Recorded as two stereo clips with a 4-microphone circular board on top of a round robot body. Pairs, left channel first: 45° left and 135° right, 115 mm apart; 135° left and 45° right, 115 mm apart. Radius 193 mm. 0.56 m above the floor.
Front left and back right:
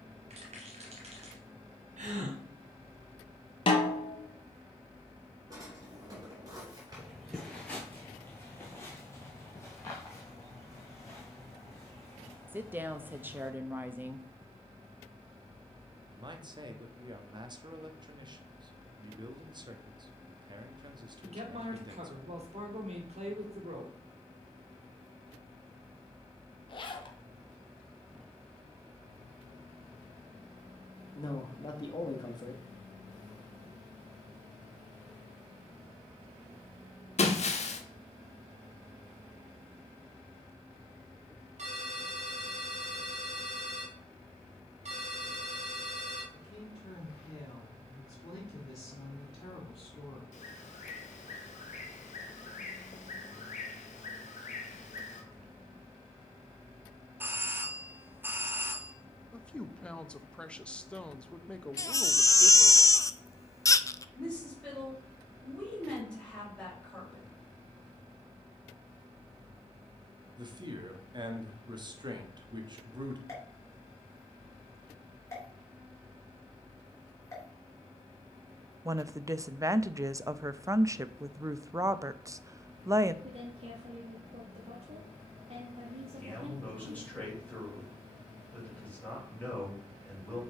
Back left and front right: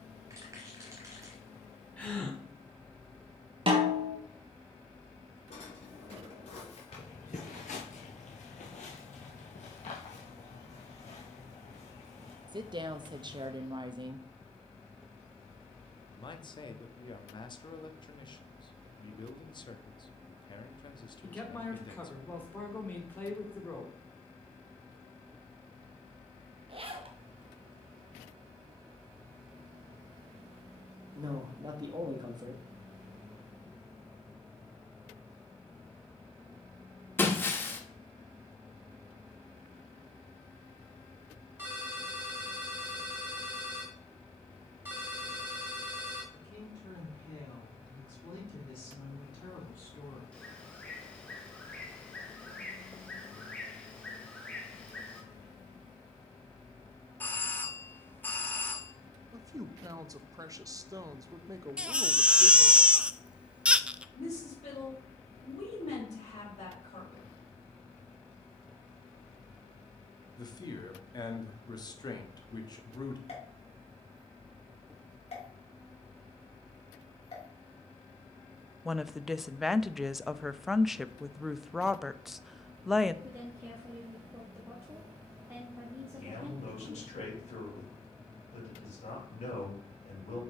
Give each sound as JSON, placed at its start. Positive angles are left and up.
{"t": 0.3, "sound": "a rattle", "azimuth_deg": -110, "distance_m": 0.5}
{"t": 2.0, "sound": "a gasp", "azimuth_deg": -145, "distance_m": 2.0}
{"t": 3.7, "sound": "a snare drum", "azimuth_deg": 0, "distance_m": 0.5}
{"t": 5.5, "sound": "a drawer", "azimuth_deg": 165, "distance_m": 3.0}
{"t": 6.9, "sound": "footsteps", "azimuth_deg": 155, "distance_m": 0.5}
{"t": 12.5, "sound": "a woman speaking", "azimuth_deg": -70, "distance_m": 0.7}
{"t": 16.1, "sound": "a man speaking", "azimuth_deg": 180, "distance_m": 1.1}
{"t": 21.2, "sound": "a man speaking", "azimuth_deg": -150, "distance_m": 2.0}
{"t": 26.7, "sound": "a zipper", "azimuth_deg": -5, "distance_m": 0.7}
{"t": 31.1, "sound": "a man speaking", "azimuth_deg": 0, "distance_m": 1.3}
{"t": 37.2, "sound": "breaking glass", "azimuth_deg": 65, "distance_m": 1.1}
{"t": 41.6, "sound": "a ringtone", "azimuth_deg": -115, "distance_m": 2.0}
{"t": 46.3, "sound": "a woman speaking", "azimuth_deg": 95, "distance_m": 2.0}
{"t": 50.3, "sound": "a bird", "azimuth_deg": 55, "distance_m": 0.8}
{"t": 55.3, "sound": "a squeak", "azimuth_deg": -155, "distance_m": 1.1}
{"t": 57.2, "sound": "a doorbell", "azimuth_deg": -175, "distance_m": 1.1}
{"t": 59.3, "sound": "a woman speaking", "azimuth_deg": -30, "distance_m": 0.8}
{"t": 61.8, "sound": "a baby crying", "azimuth_deg": 25, "distance_m": 0.6}
{"t": 64.2, "sound": "a woman speaking", "azimuth_deg": 125, "distance_m": 3.5}
{"t": 70.4, "sound": "a man speaking", "azimuth_deg": -175, "distance_m": 1.5}
{"t": 73.3, "sound": "a pop", "azimuth_deg": 110, "distance_m": 2.5}
{"t": 78.8, "sound": "a woman speaking", "azimuth_deg": -130, "distance_m": 0.6}
{"t": 83.2, "sound": "a woman speaking", "azimuth_deg": -115, "distance_m": 1.3}
{"t": 86.1, "sound": "a man speaking", "azimuth_deg": 120, "distance_m": 3.0}